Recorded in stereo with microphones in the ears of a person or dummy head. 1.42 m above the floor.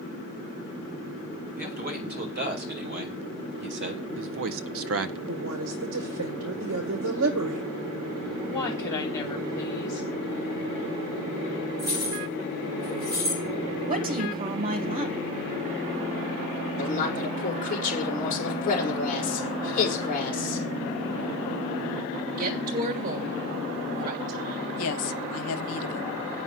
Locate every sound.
1.6 s a man speaking: 45° right (ahead or behind), 3 m; by 5.2 s 55° right (ahead or behind), 0.6 m
5.3 s a woman speaking: 70° right (ahead or behind), 1.7 m
8.5 s a woman speaking: 15° left (ahead or behind), 3.5 m
11.8 s keys jangling: 20° right (ahead or behind), 5.5 m
13.9 s a woman speaking: 35° right (ahead or behind), 1.3 m
16.8 s a woman speaking: 40° left (ahead or behind), 4.5 m
22.4 s a woman speaking: 45° right (ahead or behind), 1.3 m
24.8 s a woman speaking: 75° left (ahead or behind), 1.1 m